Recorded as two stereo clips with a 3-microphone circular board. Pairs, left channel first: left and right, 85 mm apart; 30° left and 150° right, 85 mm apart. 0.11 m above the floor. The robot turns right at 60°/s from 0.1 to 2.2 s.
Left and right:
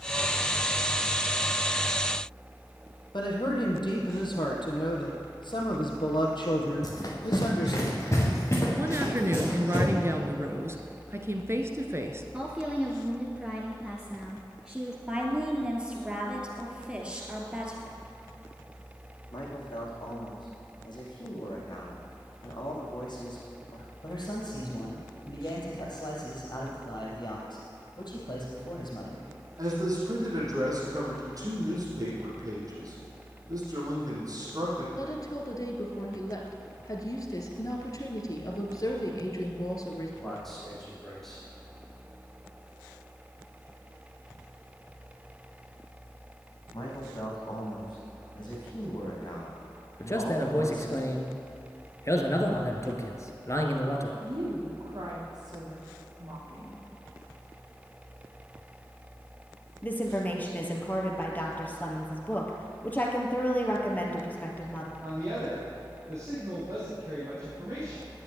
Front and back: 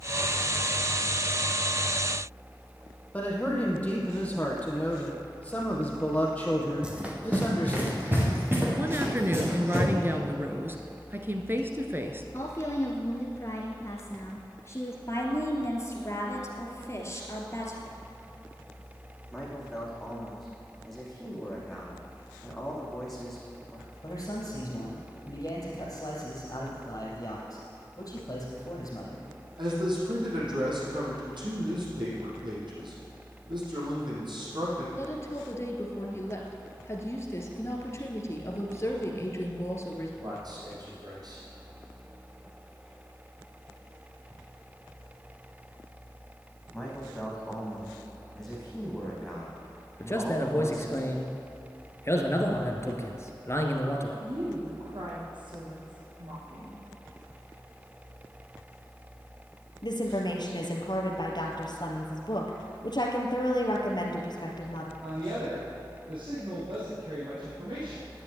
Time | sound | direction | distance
3.1 | a man speaking | 100° left | 3 m
6.8 | running footsteps | 130° left | 2.5 m
8.8 | a woman speaking | 110° right | 1.3 m
12.3 | a woman speaking | 10° right | 1.5 m
15.1 | a woman speaking | 15° right | 2.5 m
19.3 | a man speaking | 120° left | 4.5 m
24.0 | a man speaking | 70° left | 3.5 m
29.6 | a man speaking | 135° right | 5 m
35.0 | a woman speaking | 75° left | 2 m
40.2 | a man speaking | 175° left | 6 m
46.7 | a man speaking | 115° left | 5.5 m
50.0 | a man speaking | 65° left | 1.7 m
54.2 | a woman speaking | 130° right | 6 m
59.8 | a woman speaking | 25° left | 2 m
65.0 | a woman speaking | 145° right | 5.5 m